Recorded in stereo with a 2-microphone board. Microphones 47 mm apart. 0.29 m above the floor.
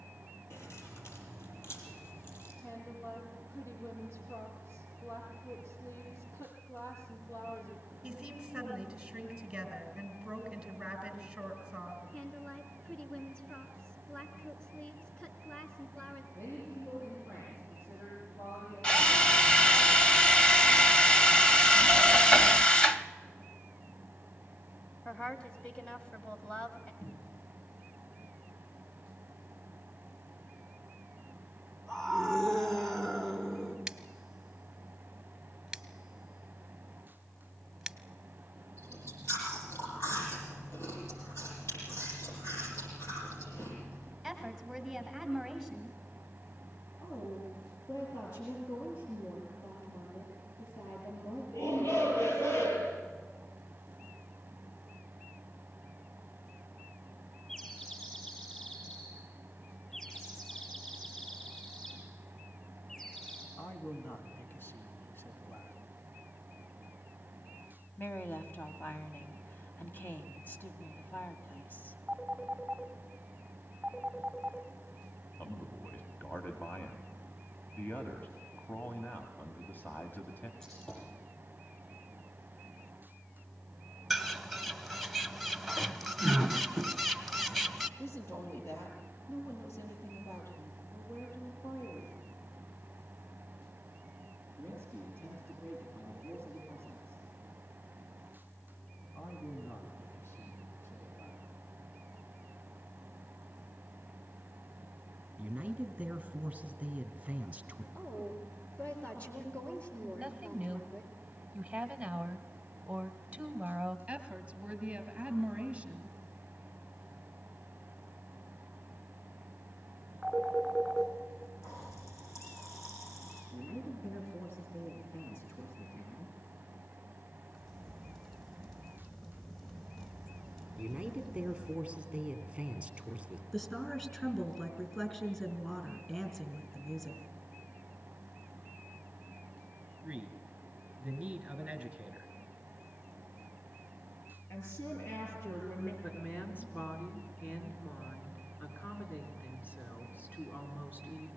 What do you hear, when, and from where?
0.5 s keys jangling: 65° left (ahead or behind), 4 m; by 2.5 s 45° left (ahead or behind), 5.5 m
2.6 s a woman speaking: 70° left (ahead or behind), 7 m
8.0 s a woman speaking: 10° right (ahead or behind), 3.5 m
12.1 s a woman speaking: 20° left (ahead or behind), 2.5 m
16.3 s a man speaking: 70° left (ahead or behind), 8.5 m
18.8 s a drill: 20° left (ahead or behind), 0.8 m
25.1 s a woman speaking: 20° left (ahead or behind), 1.4 m
27.0 s a cupboard door: 50° left (ahead or behind), 8 m
31.9 s a scream: 5° left (ahead or behind), 3 m
33.9 s scissors: 10° right (ahead or behind), 0.6 m
38.8 s chewing: 70° left (ahead or behind), 8 m
44.2 s a woman speaking: 5° left (ahead or behind), 1.6 m
47.0 s a woman speaking: 65° left (ahead or behind), 5.5 m
51.5 s a shout: 70° left (ahead or behind), 7 m
57.5 s a bird: 15° left (ahead or behind), 6 m
63.6 s a man speaking: 45° left (ahead or behind), 2 m
68.0 s a woman speaking: 45° left (ahead or behind), 1.4 m
72.1 s a phone ringing: 15° right (ahead or behind), 1.1 m
75.4 s a man speaking: 45° left (ahead or behind), 1.5 m
80.6 s a gunshot: 15° left (ahead or behind), 8.5 m
84.1 s a bird: centre (ahead or behind), 0.7 m
88.0 s a woman speaking: 65° left (ahead or behind), 6.5 m
94.6 s a man speaking: 35° left (ahead or behind), 5.5 m
99.2 s a man speaking: 55° left (ahead or behind), 2.5 m
105.4 s a man speaking: 25° right (ahead or behind), 2 m
108.0 s a woman speaking: 30° left (ahead or behind), 4.5 m
110.2 s a woman speaking: 20° right (ahead or behind), 0.9 m
114.1 s a woman speaking: 25° right (ahead or behind), 2.5 m
120.2 s a phone ringing: 5° left (ahead or behind), 2.0 m
121.6 s a pop: 85° left, 8.5 m
123.5 s a man speaking: 55° left (ahead or behind), 4 m
127.5 s a crack: 10° left (ahead or behind), 1.5 m
130.8 s a man speaking: 25° right (ahead or behind), 3.5 m
133.5 s a woman speaking: 10° left (ahead or behind), 3.5 m
140.0 s a man speaking: 25° right (ahead or behind), 2 m
144.5 s a woman speaking: 65° left (ahead or behind), 7 m
146.0 s a woman speaking: 45° left (ahead or behind), 3.5 m